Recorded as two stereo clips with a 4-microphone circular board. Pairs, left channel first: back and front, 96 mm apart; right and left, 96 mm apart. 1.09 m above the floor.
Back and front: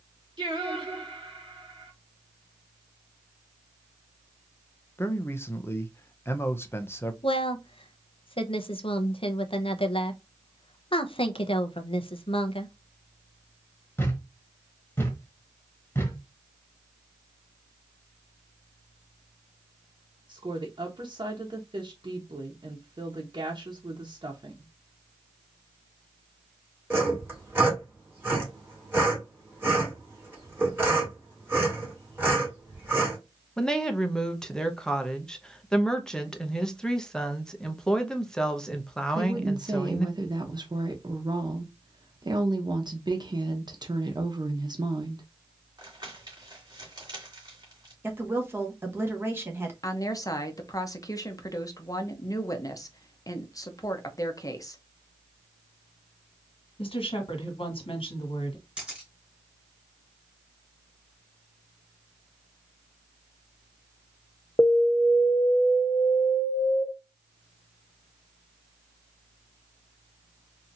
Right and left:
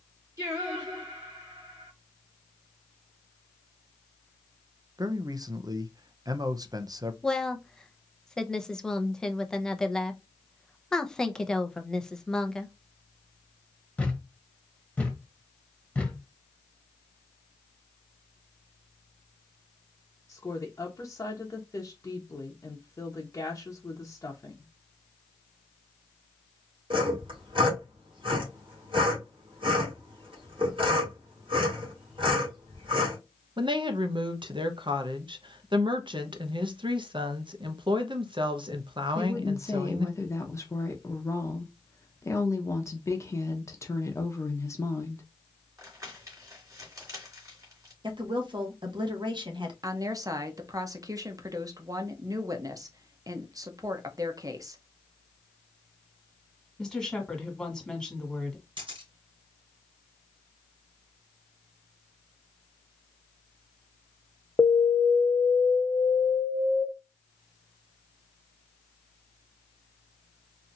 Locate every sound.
0.4 s singing: 35° left, 2.5 m
5.0 s a man speaking: 120° left, 0.5 m
7.2 s a woman speaking: 175° right, 0.6 m
14.0 s a thud: 150° right, 0.9 m
20.3 s a woman speaking: 35° right, 0.9 m
26.9 s sawing: 70° left, 2 m
33.6 s a woman speaking: 95° left, 0.7 m
39.1 s a woman speaking: 35° right, 0.9 m
45.8 s crumpling: 40° left, 2.5 m
48.0 s a woman speaking: 65° left, 1.3 m
49.8 s a woman speaking: 135° left, 0.9 m
56.8 s a woman speaking: 175° right, 1.7 m
58.8 s a camera shutter: 80° left, 2 m
64.6 s an alarm: 160° right, 0.9 m